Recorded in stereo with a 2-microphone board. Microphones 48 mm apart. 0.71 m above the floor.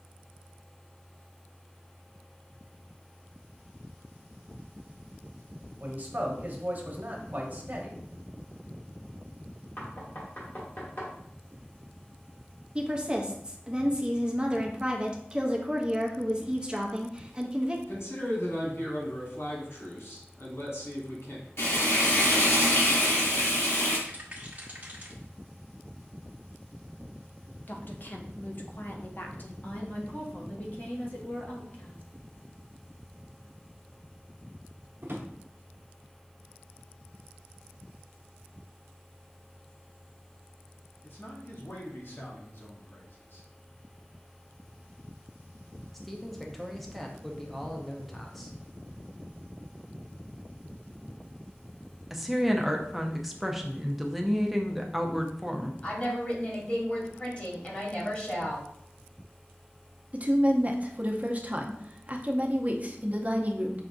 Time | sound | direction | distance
5.8 | a man speaking | 35° right (ahead or behind) | 1.1 m
9.8 | knocking | 45° left (ahead or behind) | 1.7 m
12.8 | a woman speaking | 20° right (ahead or behind) | 0.7 m
17.9 | a man speaking | 65° left (ahead or behind) | 2.5 m
21.6 | frying | 60° left (ahead or behind) | 3 m
24.1 | a rattle | 30° right (ahead or behind) | 1.1 m
27.7 | a woman speaking | 40° left (ahead or behind) | 0.8 m
29.6 | a woman speaking | 35° left (ahead or behind) | 1.1 m
35.0 | a drawer | 50° right (ahead or behind) | 0.7 m
41.0 | a man speaking | 50° left (ahead or behind) | 1.1 m
45.9 | a man speaking | centre (ahead or behind) | 0.7 m
52.1 | a woman speaking | 5° right (ahead or behind) | 0.6 m
55.8 | a woman speaking | 25° left (ahead or behind) | 1.7 m
60.1 | a woman speaking | 30° right (ahead or behind) | 0.7 m